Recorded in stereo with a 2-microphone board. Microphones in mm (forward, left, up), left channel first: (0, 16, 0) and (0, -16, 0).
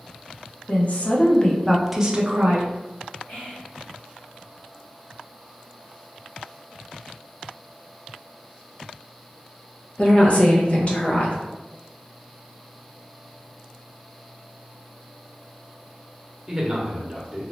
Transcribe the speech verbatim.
Then suddenly Baptista cried, Better not say anything to her either. He had not been abducted.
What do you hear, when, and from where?
0.7 s a woman speaking: 55° left (ahead or behind), 1.0 m; by 2.7 s 55° right (ahead or behind), 0.8 m
3.3 s whispering: 60° left (ahead or behind), 1.8 m
10.0 s a woman speaking: 45° left (ahead or behind), 1.0 m
16.5 s a man speaking: 15° right (ahead or behind), 1.1 m